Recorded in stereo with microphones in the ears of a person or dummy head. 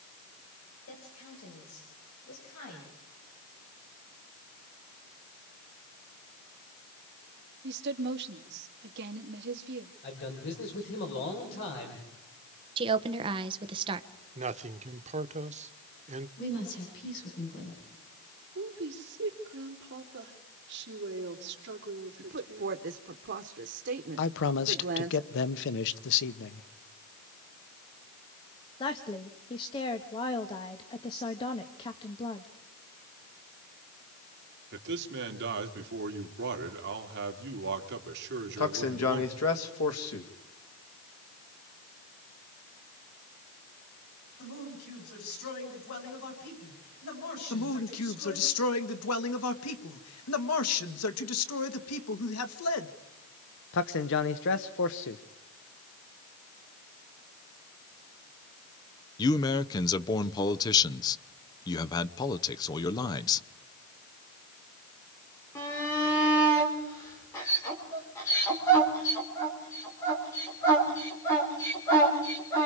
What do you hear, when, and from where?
0.9 s a woman speaking: 75° left (ahead or behind), 5.5 m; by 2.9 s 85° left, 7 m
7.6 s a woman speaking: 60° right (ahead or behind), 2.5 m
10.0 s a man speaking: 60° left (ahead or behind), 4.5 m
12.8 s a woman speaking: 30° right (ahead or behind), 1.3 m
14.3 s a man speaking: 35° right (ahead or behind), 0.9 m
16.4 s a woman speaking: 55° left (ahead or behind), 9 m
18.6 s a woman speaking: 65° right (ahead or behind), 3.5 m
22.2 s a woman speaking: 60° right (ahead or behind), 1.0 m
24.2 s a man speaking: 70° left (ahead or behind), 1.0 m
28.8 s a woman speaking: 25° left (ahead or behind), 1.4 m
34.7 s a man speaking: 65° right (ahead or behind), 2.5 m
38.6 s a man speaking: 80° left, 2 m
44.4 s a man speaking: 75° left (ahead or behind), 9.5 m
47.5 s a man speaking: 85° left, 1.7 m
53.7 s a man speaking: 70° left (ahead or behind), 1.0 m
59.2 s a man speaking: 20° left (ahead or behind), 0.8 m
65.5 s a shout: 15° left (ahead or behind), 5 m